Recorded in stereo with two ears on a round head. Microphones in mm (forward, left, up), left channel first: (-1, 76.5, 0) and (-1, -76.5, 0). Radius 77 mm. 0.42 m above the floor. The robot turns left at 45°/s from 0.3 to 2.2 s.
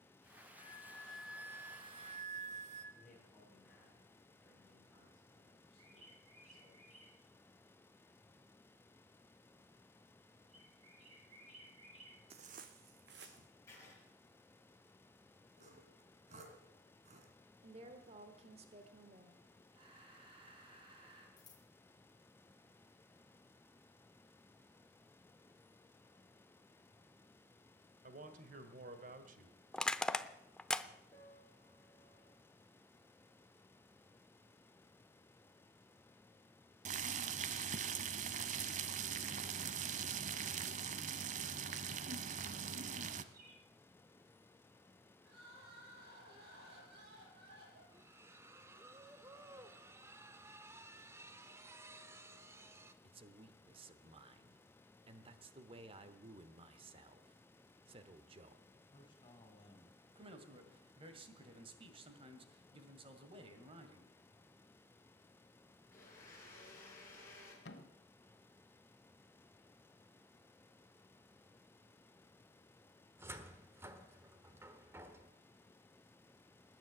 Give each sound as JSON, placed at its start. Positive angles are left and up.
{"t": 0.6, "sound": "a flute", "azimuth_deg": 25, "distance_m": 1.3}
{"t": 3.0, "sound": "a man speaking", "side_deg": 5, "distance_m": 5.0}
{"t": 5.8, "sound": "a bird", "side_deg": -40, "distance_m": 10.0}
{"t": 12.3, "sound": "footsteps", "side_deg": -35, "distance_m": 1.0}
{"t": 13.7, "sound": "writing", "side_deg": 15, "distance_m": 5.5}
{"t": 15.6, "sound": "sawing", "side_deg": -40, "distance_m": 3.0}
{"t": 17.6, "sound": "a woman speaking", "side_deg": -35, "distance_m": 1.2}
{"t": 19.7, "sound": "breathing", "side_deg": -30, "distance_m": 4.0}
{"t": 21.4, "sound": "scissors", "side_deg": 25, "distance_m": 2.5}
{"t": 28.0, "sound": "a man speaking", "side_deg": -50, "distance_m": 1.6}
{"t": 29.7, "sound": "crushing", "side_deg": 5, "distance_m": 0.6}
{"t": 31.1, "sound": "a piano", "side_deg": 20, "distance_m": 3.0}
{"t": 36.9, "sound": "boiling", "side_deg": -45, "distance_m": 0.8}
{"t": 43.3, "sound": "a bird", "side_deg": -55, "distance_m": 3.5}
{"t": 45.2, "sound": "crying", "side_deg": -65, "distance_m": 7.0}
{"t": 47.9, "sound": "a splash", "side_deg": -15, "distance_m": 1.0}
{"t": 53.0, "sound": "a man speaking", "side_deg": -35, "distance_m": 1.0}
{"t": 58.7, "sound": "a man speaking", "side_deg": 25, "distance_m": 3.5}
{"t": 60.1, "sound": "a man speaking", "side_deg": -30, "distance_m": 1.9}
{"t": 65.9, "sound": "a blender", "side_deg": 15, "distance_m": 5.0}
{"t": 67.7, "sound": "a thud", "side_deg": 70, "distance_m": 1.6}
{"t": 73.2, "sound": "a cupboard door", "side_deg": -15, "distance_m": 1.3}